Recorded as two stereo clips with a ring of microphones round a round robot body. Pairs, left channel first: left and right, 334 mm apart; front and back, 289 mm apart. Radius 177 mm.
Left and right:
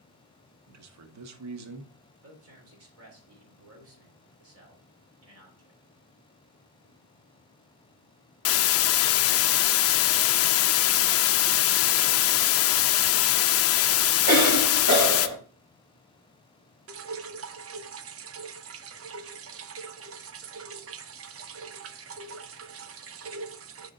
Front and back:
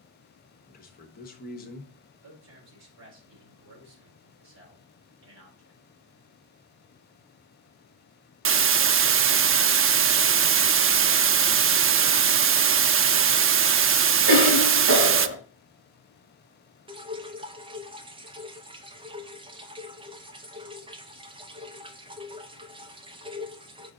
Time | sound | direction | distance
0.7 | a man speaking | 60° right | 1.0 m
2.2 | a man speaking | 140° right | 3 m
8.4 | a hiss | 135° left | 0.5 m
14.3 | a cough | 130° right | 5 m
16.9 | dripping | 115° right | 0.6 m